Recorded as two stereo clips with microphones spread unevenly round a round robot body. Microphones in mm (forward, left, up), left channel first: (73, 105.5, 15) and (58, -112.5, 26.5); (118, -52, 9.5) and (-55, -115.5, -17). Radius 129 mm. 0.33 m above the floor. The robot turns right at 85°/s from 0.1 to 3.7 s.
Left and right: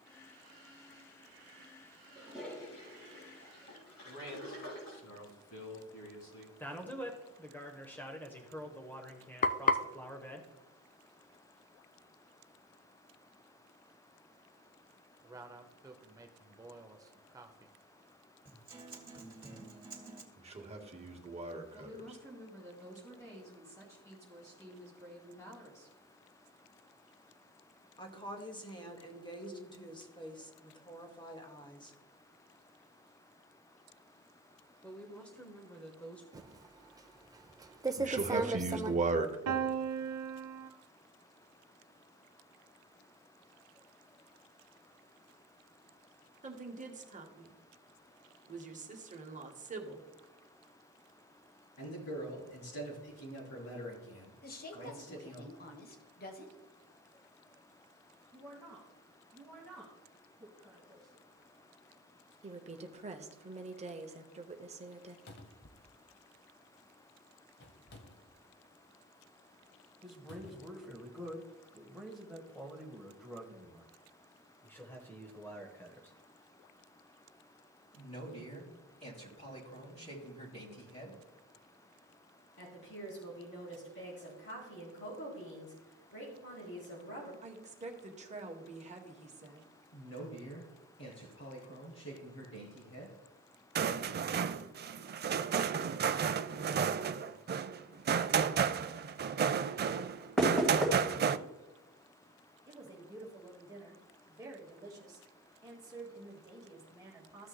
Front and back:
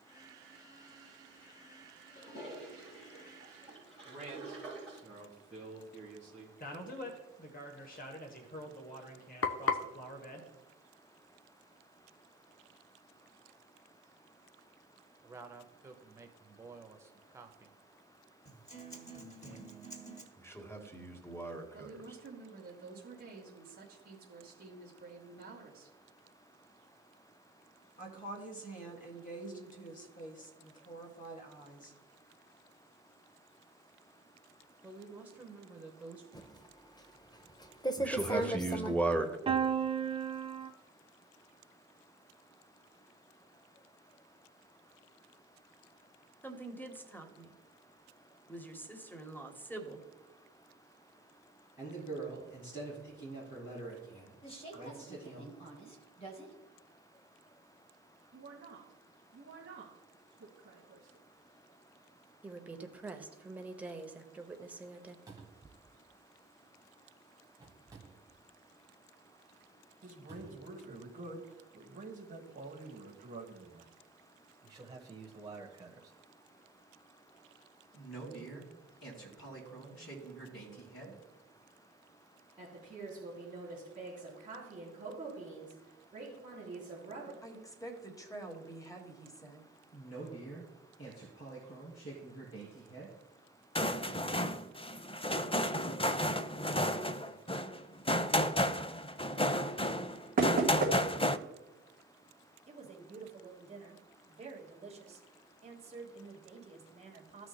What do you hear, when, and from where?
2.1 s a toilet flushing: 25° right, 4 m; by 5.0 s 110° left, 4 m
4.1 s a man speaking: 115° left, 3 m
6.6 s a man speaking: 15° left, 1.2 m
9.4 s frying: 30° left, 0.7 m
15.2 s a man speaking: 150° right, 0.8 m
18.4 s a guitar: 30° right, 2.5 m
20.4 s a man speaking: 60° right, 1.5 m
21.7 s a woman speaking: 160° left, 3 m
28.0 s a woman speaking: 40° left, 1.7 m
34.8 s a woman speaking: 155° left, 0.9 m
36.3 s typing on a keyboard: 40° right, 0.7 m
38.0 s a man speaking: 70° right, 0.9 m
39.5 s a piano: 105° right, 1.0 m
46.4 s a woman speaking: 65° right, 1.4 m
51.8 s a man speaking: 85° left, 4.5 m
54.4 s a woman speaking: 85° left, 1.3 m
58.3 s a woman speaking: 170° left, 2 m
62.4 s a woman speaking: 105° right, 0.9 m
65.3 s a cupboard door: 130° left, 0.8 m
70.0 s a man speaking: 175° left, 1.5 m
74.6 s a man speaking: 155° left, 1.3 m
77.9 s a man speaking: 35° left, 2.5 m
82.6 s a woman speaking: 130° left, 3.5 m
87.4 s a woman speaking: 55° right, 1.3 m
89.9 s a man speaking: 60° left, 2.5 m
93.8 s a rattle: 45° right, 0.5 m
100.4 s knocking: 175° left, 1.9 m
102.7 s a woman speaking: 165° right, 1.7 m